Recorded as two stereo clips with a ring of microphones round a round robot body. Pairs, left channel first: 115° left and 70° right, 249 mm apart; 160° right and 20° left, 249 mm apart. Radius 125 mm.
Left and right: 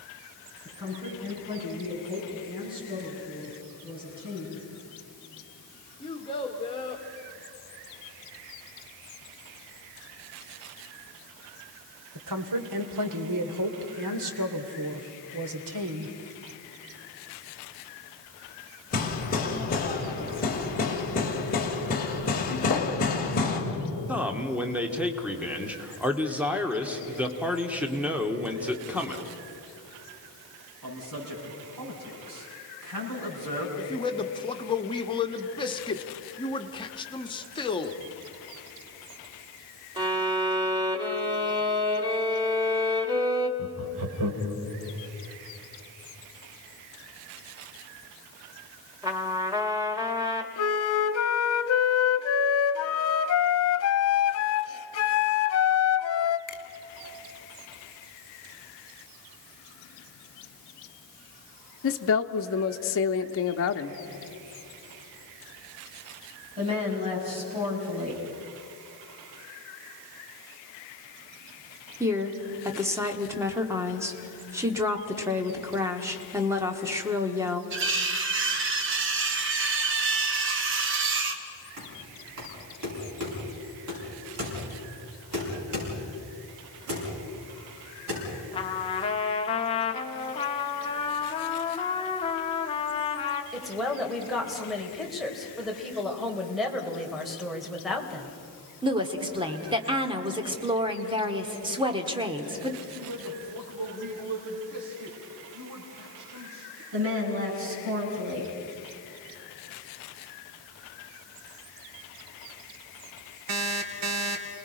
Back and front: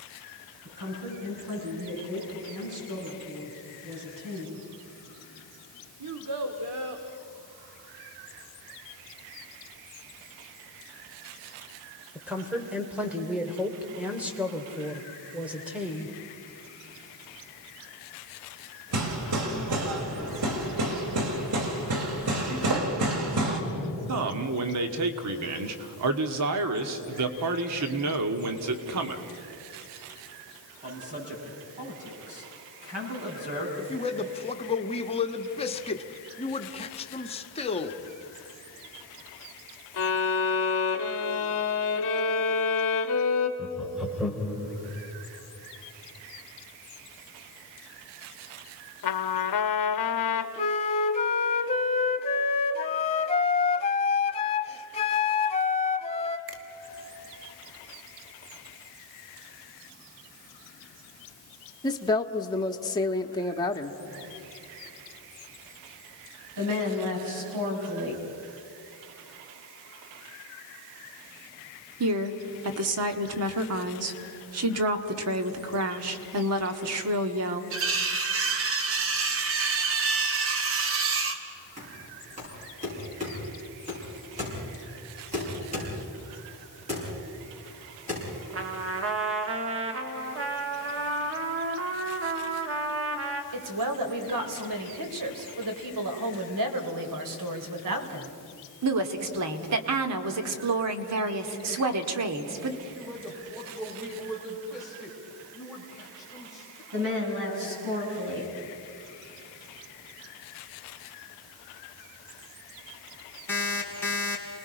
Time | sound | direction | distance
0.7 | a woman speaking | 5° left | 7.5 m
6.0 | a child speaking | 45° left | 1.4 m
12.2 | a woman speaking | 60° right | 2.5 m
18.9 | hammering | 55° left | 3 m
24.1 | a man speaking | 15° left | 1.4 m
30.8 | a man speaking | 40° right | 7 m
33.8 | a man speaking | 160° left | 1.2 m
40.0 | a violin | 140° right | 1.7 m
43.6 | laughter | 65° right | 2.5 m
49.0 | a trumpet | 145° right | 1.3 m
50.6 | a flute | 140° left | 1.1 m
56.5 | a finger snap | 60° left | 1.6 m
61.8 | a woman speaking | 130° left | 0.9 m
66.6 | a woman speaking | straight ahead | 5.5 m
72.0 | a woman speaking | 10° left | 1.6 m
77.7 | cutlery clinking | 20° right | 1.5 m
81.8 | knocking | 40° right | 8 m
88.5 | a trumpet | 45° left | 1.6 m
93.5 | a woman speaking | 20° left | 3 m
98.8 | a woman speaking | 5° left | 1.7 m
102.8 | a man speaking | 65° right | 3 m
106.9 | a woman speaking | 25° right | 7 m
113.5 | an alarm clock | 75° right | 2.5 m